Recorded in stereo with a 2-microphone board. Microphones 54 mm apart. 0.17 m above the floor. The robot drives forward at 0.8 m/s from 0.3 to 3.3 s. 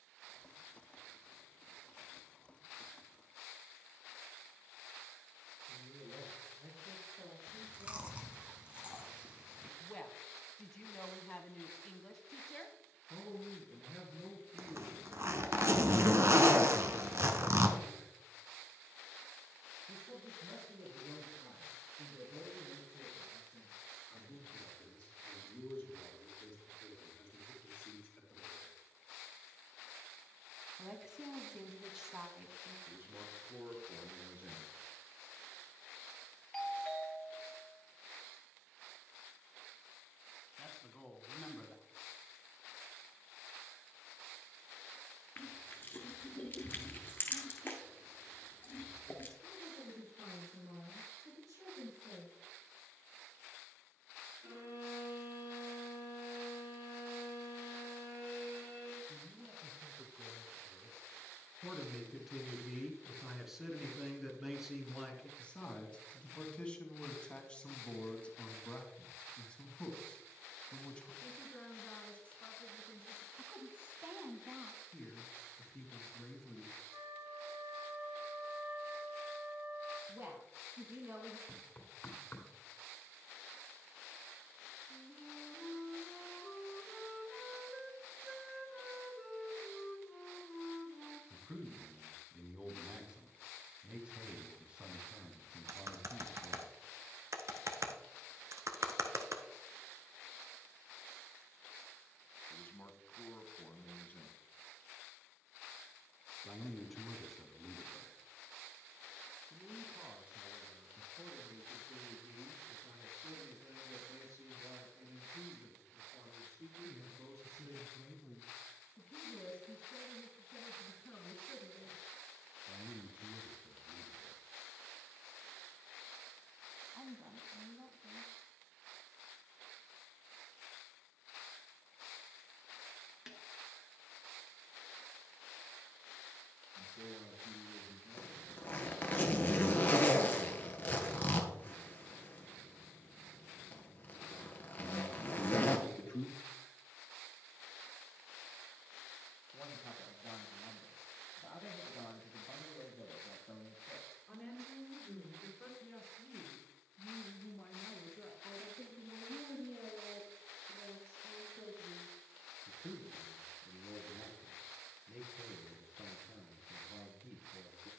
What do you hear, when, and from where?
5.7 s a man speaking: 65° right (ahead or behind), 3 m
7.5 s chewing: 20° right (ahead or behind), 1.2 m
9.8 s a woman speaking: 10° left (ahead or behind), 1.1 m
13.1 s a man speaking: 20° right (ahead or behind), 3 m
14.6 s a zipper: 50° right (ahead or behind), 1.0 m
19.9 s a man speaking: 70° right (ahead or behind), 3 m
24.1 s a man speaking: 15° left (ahead or behind), 4 m
30.8 s a woman speaking: 10° right (ahead or behind), 1.2 m
32.9 s a man speaking: 40° right (ahead or behind), 2.5 m
36.5 s a doorbell: 20° left (ahead or behind), 1.6 m
40.6 s a man speaking: 10° left (ahead or behind), 1.3 m
45.4 s crushing: 35° left (ahead or behind), 1.5 m
49.4 s a woman speaking: 80° right, 5.5 m
54.4 s a violin: 70° right (ahead or behind), 4.5 m
59.1 s a man speaking: 20° right (ahead or behind), 1.3 m
61.6 s a man speaking: 5° right (ahead or behind), 2 m
65.4 s a man speaking: 20° left (ahead or behind), 1.7 m
71.2 s a woman speaking: 25° left (ahead or behind), 2.5 m
73.3 s a woman speaking: 25° right (ahead or behind), 1.2 m
74.9 s a man speaking: 5° left (ahead or behind), 2 m
76.9 s a flute: 60° right (ahead or behind), 5 m
80.1 s a woman speaking: 45° right (ahead or behind), 1.5 m
81.5 s knocking: 35° left (ahead or behind), 1.9 m
84.9 s a flute: 5° right (ahead or behind), 2.0 m
91.3 s a man speaking: 20° right (ahead or behind), 1.5 m
95.7 s typing on a keyboard: 60° right (ahead or behind), 1.0 m
102.5 s a man speaking: 35° left (ahead or behind), 1.1 m
106.4 s a man speaking: centre (ahead or behind), 1.2 m
109.5 s a man speaking: 20° right (ahead or behind), 1.2 m
111.2 s a man speaking: 65° right (ahead or behind), 3.5 m
116.8 s a man speaking: 15° right (ahead or behind), 1.0 m
119.0 s a woman speaking: 25° left (ahead or behind), 2.5 m
122.7 s a man speaking: 25° right (ahead or behind), 1.1 m
126.9 s a woman speaking: 30° right (ahead or behind), 1.1 m
133.3 s a snare drum: 10° right (ahead or behind), 1.7 m
136.8 s a man speaking: 20° right (ahead or behind), 3 m
138.2 s a zipper: 30° left (ahead or behind), 1.2 m
144.8 s a man speaking: 25° left (ahead or behind), 1.6 m
149.5 s a man speaking: 5° left (ahead or behind), 1.7 m
154.3 s a woman speaking: 5° left (ahead or behind), 3 m
155.8 s a woman speaking: 15° left (ahead or behind), 2 m
158.4 s a woman speaking: 50° right (ahead or behind), 3.5 m
162.7 s a man speaking: 20° right (ahead or behind), 2.5 m